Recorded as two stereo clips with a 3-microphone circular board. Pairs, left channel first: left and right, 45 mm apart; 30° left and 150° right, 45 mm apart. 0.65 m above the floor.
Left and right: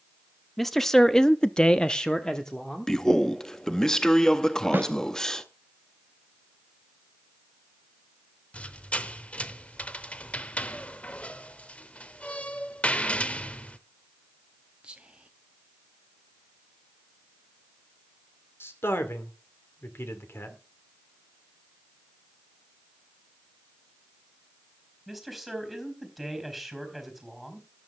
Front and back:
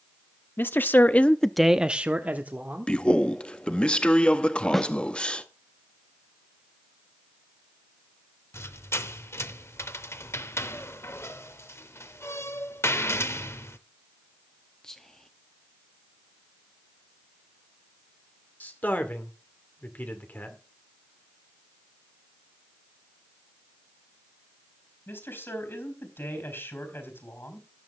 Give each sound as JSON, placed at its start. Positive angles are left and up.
{"t": 0.6, "sound": "a man speaking", "azimuth_deg": 5, "distance_m": 0.9}
{"t": 2.9, "sound": "a man speaking", "azimuth_deg": 35, "distance_m": 0.7}
{"t": 4.7, "sound": "a snare drum", "azimuth_deg": -50, "distance_m": 0.9}
{"t": 8.5, "sound": "a squeak", "azimuth_deg": 35, "distance_m": 0.8}
{"t": 14.8, "sound": "whispering", "azimuth_deg": -40, "distance_m": 0.6}
{"t": 18.6, "sound": "a man speaking", "azimuth_deg": 75, "distance_m": 2.0}
{"t": 25.1, "sound": "a man speaking", "azimuth_deg": 5, "distance_m": 4.0}